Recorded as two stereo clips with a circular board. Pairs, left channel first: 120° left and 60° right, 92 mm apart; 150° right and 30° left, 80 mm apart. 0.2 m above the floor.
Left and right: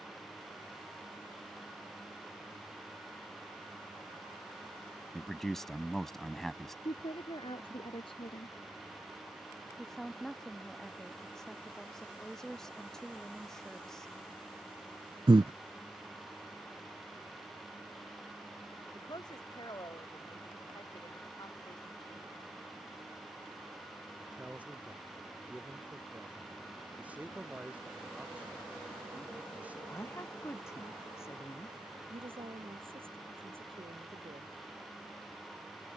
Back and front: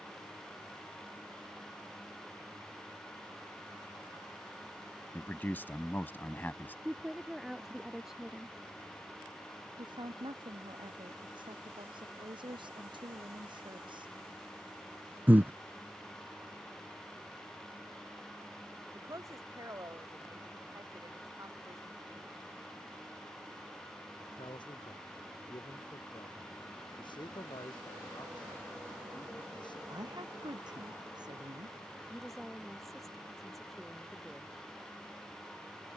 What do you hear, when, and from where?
5.1 s a man speaking: 160° right
6.8 s a woman speaking: 115° left
9.8 s a woman speaking: 35° left
15.3 s breathing: 35° right
18.9 s a woman speaking: 75° left
24.2 s a man speaking: 135° right
29.9 s a woman speaking: 55° left
32.1 s a woman speaking: 60° right